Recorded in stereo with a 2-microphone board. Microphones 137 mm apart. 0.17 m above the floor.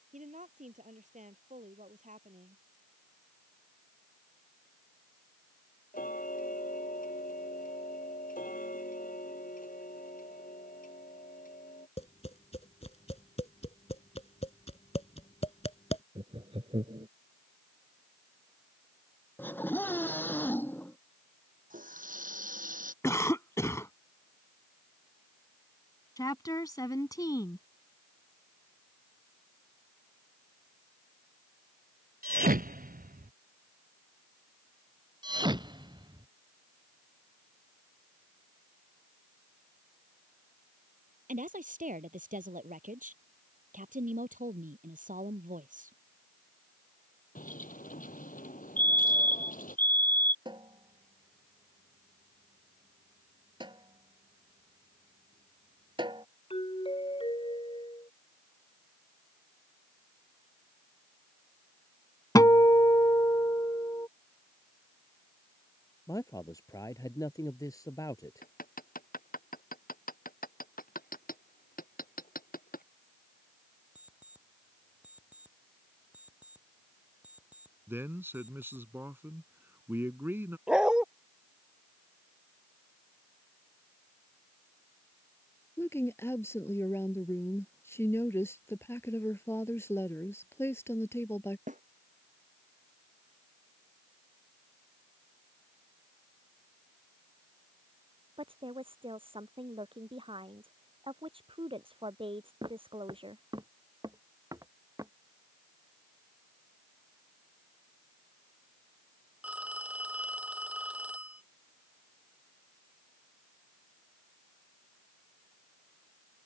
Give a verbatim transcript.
He did not seem to understand fully what was happening. Chapter seventeen. And as I stared at this desolate wreckage, Captain Nemo told me in a solemn voice, My father's pride had nothing of this about it. Then, said Missus Boffin, we agree now. Looking absently around the room, she noticed the packet of her father's letters placed on the table by... But there was still something lurking behind, of which prudence forbade disclosure.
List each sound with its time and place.
0.1 s a woman speaking: 60° right (ahead or behind)
5.9 s ticking: 75° left (ahead or behind)
12.0 s tapping: 50° left (ahead or behind)
16.1 s laughter: 40° right (ahead or behind)
19.4 s a scream: 15° left (ahead or behind)
21.7 s a running tap: 70° right (ahead or behind)
23.0 s a cough: 20° left (ahead or behind)
26.2 s a woman speaking: 25° left (ahead or behind)
32.2 s a thud: 80° right
35.2 s a thud: 30° right (ahead or behind)
41.3 s a woman speaking: 70° right (ahead or behind)
47.4 s a bird: 70° left (ahead or behind)
48.8 s a fire alarm: 70° left (ahead or behind)
50.5 s a cupboard door: 35° right (ahead or behind)
56.5 s a doorbell: 40° left (ahead or behind)
62.4 s a guitar: 25° left (ahead or behind)
66.1 s a man speaking: 25° left (ahead or behind)
68.4 s hammering: 90° left
74.0 s an alarm clock: 10° right (ahead or behind)
77.9 s a man speaking: 15° right (ahead or behind)
80.7 s a dog barking: 5° right (ahead or behind)
85.8 s a woman speaking: 15° left (ahead or behind)
91.7 s a snare drum: 60° right (ahead or behind)
98.4 s a woman speaking: 40° right (ahead or behind)
102.6 s footsteps: 35° right (ahead or behind); by 105.1 s 25° right (ahead or behind)
109.4 s a phone ringing: 10° right (ahead or behind)